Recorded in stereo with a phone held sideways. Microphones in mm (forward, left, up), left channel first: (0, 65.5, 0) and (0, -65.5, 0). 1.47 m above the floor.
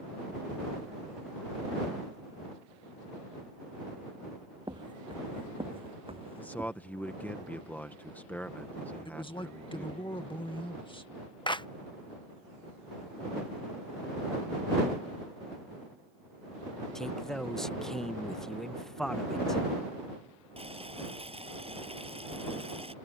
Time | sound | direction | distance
4.7 | footsteps | 40° right (ahead or behind) | ?
6.4 | a man speaking | 15° left (ahead or behind) | ?
9.1 | a man speaking | 40° left (ahead or behind) | ?
11.5 | a clap | 40° left (ahead or behind) | ?
16.9 | a man speaking | 5° left (ahead or behind) | ?
20.6 | boiling | 50° right (ahead or behind) | ?